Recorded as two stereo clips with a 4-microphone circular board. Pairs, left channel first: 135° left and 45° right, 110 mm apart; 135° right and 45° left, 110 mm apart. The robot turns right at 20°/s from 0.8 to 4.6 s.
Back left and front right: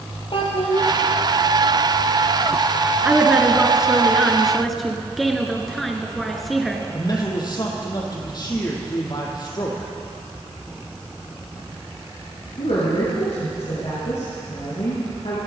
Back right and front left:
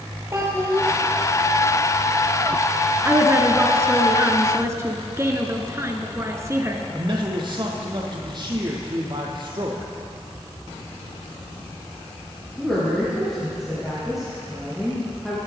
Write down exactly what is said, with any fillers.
I would rather walk slowly on so as to gain a little time before I see her. The metal is soft enough to be sheared through by the stroke. You are very fortunate, said Athos, rising.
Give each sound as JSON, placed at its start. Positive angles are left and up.
{"t": 0.3, "sound": "a child speaking", "azimuth_deg": 105, "distance_m": 2.0}
{"t": 3.0, "sound": "a woman speaking", "azimuth_deg": 15, "distance_m": 1.6}
{"t": 6.9, "sound": "a man speaking", "azimuth_deg": 85, "distance_m": 3.0}
{"t": 12.6, "sound": "a woman speaking", "azimuth_deg": 135, "distance_m": 5.5}